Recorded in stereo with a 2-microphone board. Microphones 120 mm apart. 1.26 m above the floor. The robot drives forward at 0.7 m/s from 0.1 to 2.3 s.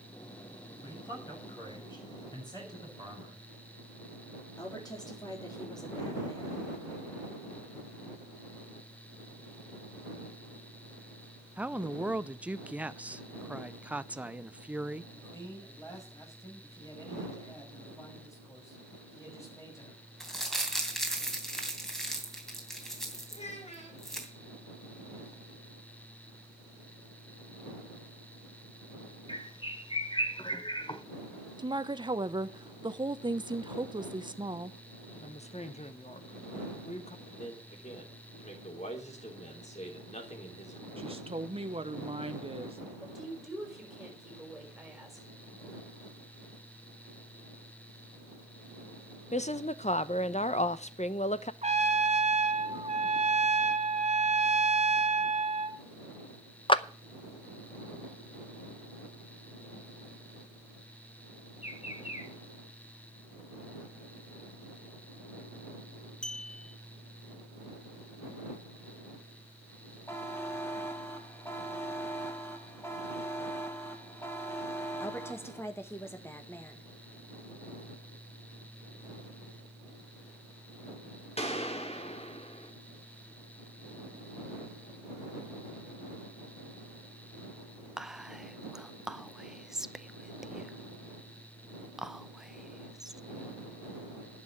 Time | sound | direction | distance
0.8 | a man speaking | 40° left (ahead or behind) | 7.5 m
4.6 | a woman speaking | 35° left (ahead or behind) | 3.5 m
11.6 | a woman speaking | 10° right (ahead or behind) | 0.5 m
15.1 | a man speaking | 25° left (ahead or behind) | 6 m
20.2 | crumpling | 5° left (ahead or behind) | 2.5 m
23.3 | a child speaking | 65° left (ahead or behind) | 3.5 m
29.3 | a bird | 45° left (ahead or behind) | 1.3 m
31.6 | a woman speaking | 40° right (ahead or behind) | 0.7 m
35.2 | a woman speaking | 65° left (ahead or behind) | 0.9 m
37.3 | a man speaking | 75° left (ahead or behind) | 3.5 m
41.0 | a woman speaking | 55° right (ahead or behind) | 0.8 m
43.0 | a woman speaking | 5° right (ahead or behind) | 5.5 m
49.3 | a woman speaking | 75° left (ahead or behind) | 0.7 m
51.6 | a trumpet | 65° right (ahead or behind) | 1.3 m
56.7 | a clap | 45° left (ahead or behind) | 0.6 m
61.6 | a bird | 60° left (ahead or behind) | 2 m
66.2 | a clink | 10° left (ahead or behind) | 1.0 m
70.1 | a buzzer | 20° left (ahead or behind) | 1.7 m
75.0 | a woman speaking | 20° left (ahead or behind) | 1.6 m
81.4 | a gunshot | 60° left (ahead or behind) | 1.4 m
88.0 | whispering | 5° right (ahead or behind) | 0.6 m